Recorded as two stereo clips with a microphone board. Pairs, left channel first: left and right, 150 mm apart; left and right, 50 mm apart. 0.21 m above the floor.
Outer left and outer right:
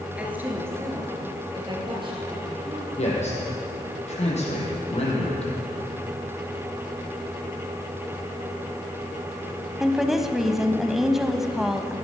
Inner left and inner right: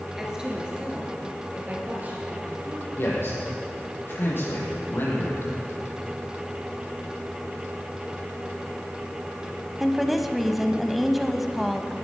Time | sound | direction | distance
0.2 | a woman speaking | 10° right (ahead or behind) | 3.5 m
3.0 | a man speaking | 45° left (ahead or behind) | 7 m
9.8 | a woman speaking | centre (ahead or behind) | 1.1 m